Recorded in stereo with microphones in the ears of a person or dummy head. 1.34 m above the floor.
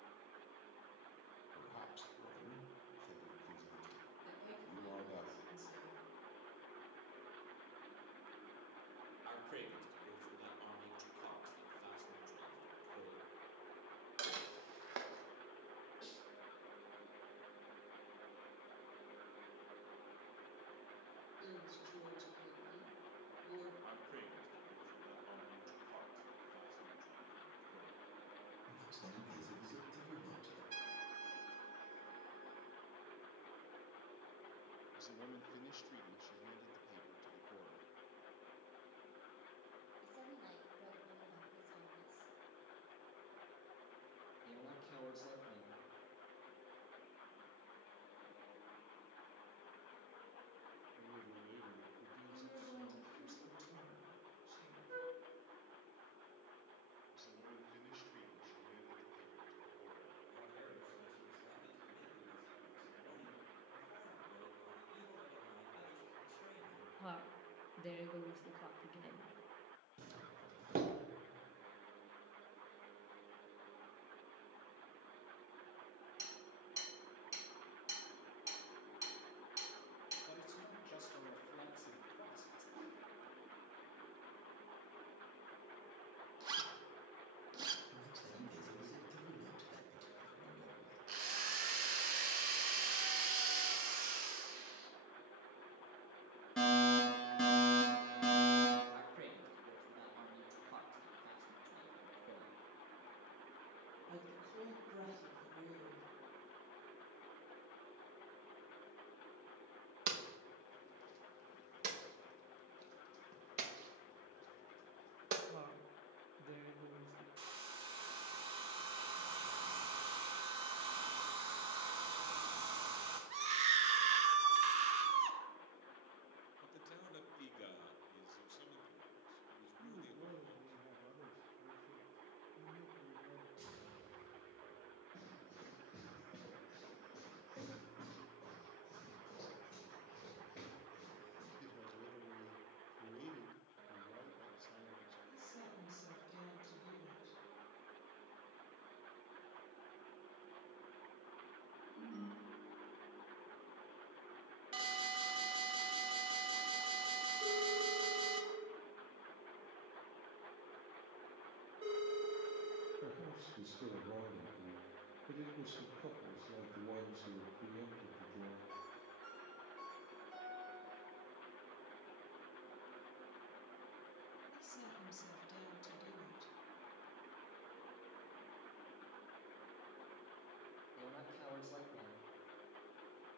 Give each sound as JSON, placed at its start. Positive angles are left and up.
{"t": 1.6, "sound": "a man speaking", "side_deg": 40, "distance_m": 0.7}
{"t": 4.2, "sound": "a woman speaking", "side_deg": -55, "distance_m": 2.5}
{"t": 9.2, "sound": "a man speaking", "side_deg": -65, "distance_m": 1.2}
{"t": 14.2, "sound": "dishes clattering", "side_deg": -60, "distance_m": 0.7}
{"t": 16.0, "sound": "a snare drum", "side_deg": 0, "distance_m": 1.8}
{"t": 21.4, "sound": "a woman speaking", "side_deg": -70, "distance_m": 3.5}
{"t": 23.8, "sound": "a man speaking", "side_deg": -40, "distance_m": 0.9}
{"t": 28.7, "sound": "a man speaking", "side_deg": -55, "distance_m": 4.0}
{"t": 30.7, "sound": "a trumpet", "side_deg": -55, "distance_m": 1.4}
{"t": 35.0, "sound": "a man speaking", "side_deg": 20, "distance_m": 0.5}
{"t": 40.0, "sound": "a woman speaking", "side_deg": -20, "distance_m": 1.1}
{"t": 44.5, "sound": "a man speaking", "side_deg": 0, "distance_m": 1.2}
{"t": 51.0, "sound": "a man speaking", "side_deg": -60, "distance_m": 0.8}
{"t": 52.3, "sound": "a woman speaking", "side_deg": -65, "distance_m": 2.0}
{"t": 54.9, "sound": "a flute", "side_deg": -40, "distance_m": 1.0}
{"t": 57.1, "sound": "a man speaking", "side_deg": -5, "distance_m": 2.0}
{"t": 60.3, "sound": "a man speaking", "side_deg": 55, "distance_m": 1.8}
{"t": 67.0, "sound": "a woman speaking", "side_deg": 10, "distance_m": 0.6}
{"t": 70.0, "sound": "a doorbell", "side_deg": -35, "distance_m": 0.5}
{"t": 76.2, "sound": "hammering", "side_deg": -25, "distance_m": 2.5}
{"t": 80.3, "sound": "a man speaking", "side_deg": 50, "distance_m": 0.7}
{"t": 82.7, "sound": "a whoosh", "side_deg": -55, "distance_m": 0.7}
{"t": 86.4, "sound": "a zipper", "side_deg": -30, "distance_m": 0.6}
{"t": 87.9, "sound": "a man speaking", "side_deg": -55, "distance_m": 3.0}
{"t": 91.1, "sound": "a drill", "side_deg": -45, "distance_m": 0.6}
{"t": 96.6, "sound": "a fire alarm", "side_deg": 10, "distance_m": 2.0}
{"t": 98.9, "sound": "a man speaking", "side_deg": -60, "distance_m": 0.6}
{"t": 104.1, "sound": "a woman speaking", "side_deg": -45, "distance_m": 4.0}
{"t": 110.1, "sound": "hammering", "side_deg": -50, "distance_m": 0.9}
{"t": 115.5, "sound": "a woman speaking", "side_deg": -30, "distance_m": 0.6}
{"t": 117.4, "sound": "a hair dryer", "side_deg": -25, "distance_m": 0.6}
{"t": 123.3, "sound": "a scream", "side_deg": -40, "distance_m": 0.8}
{"t": 126.6, "sound": "a man speaking", "side_deg": 50, "distance_m": 0.7}
{"t": 129.8, "sound": "a man speaking", "side_deg": -45, "distance_m": 0.6}
{"t": 133.6, "sound": "an explosion", "side_deg": -60, "distance_m": 2.0}
{"t": 135.1, "sound": "running footsteps", "side_deg": -10, "distance_m": 3.0}
{"t": 141.6, "sound": "a man speaking", "side_deg": 5, "distance_m": 0.9}
{"t": 145.3, "sound": "a woman speaking", "side_deg": 55, "distance_m": 3.5}
{"t": 151.9, "sound": "a ringtone", "side_deg": -70, "distance_m": 2.5}
{"t": 154.7, "sound": "an alarm", "side_deg": -25, "distance_m": 0.6}
{"t": 157.4, "sound": "a phone ringing", "side_deg": -25, "distance_m": 2.5}
{"t": 163.0, "sound": "a man speaking", "side_deg": -40, "distance_m": 0.7}
{"t": 168.7, "sound": "a piano", "side_deg": 10, "distance_m": 1.7}
{"t": 174.5, "sound": "a woman speaking", "side_deg": 60, "distance_m": 1.2}
{"t": 181.0, "sound": "a man speaking", "side_deg": 15, "distance_m": 1.0}